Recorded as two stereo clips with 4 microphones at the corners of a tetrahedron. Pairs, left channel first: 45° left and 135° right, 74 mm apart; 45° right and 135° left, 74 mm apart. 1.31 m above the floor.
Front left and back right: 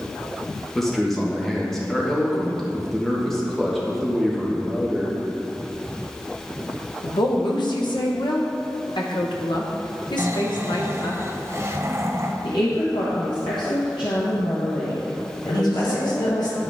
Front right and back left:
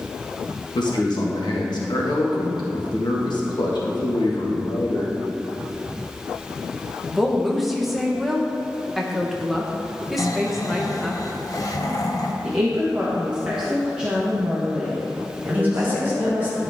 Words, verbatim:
Blisters on their hands are eloquent of the nervous clutch of the wavering mother. Bull moose, you say, Will? Echoed Bluff, his face lighted up. The apron button was excellent German marmalade, and his Wessex nervous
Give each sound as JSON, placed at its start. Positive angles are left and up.
{"t": 0.8, "sound": "a man speaking", "azimuth_deg": -40, "distance_m": 1.5}
{"t": 7.0, "sound": "a woman speaking", "azimuth_deg": 45, "distance_m": 1.1}
{"t": 10.2, "sound": "snoring", "azimuth_deg": -80, "distance_m": 0.7}
{"t": 12.4, "sound": "a woman speaking", "azimuth_deg": 55, "distance_m": 1.1}
{"t": 15.4, "sound": "a woman speaking", "azimuth_deg": 70, "distance_m": 2.0}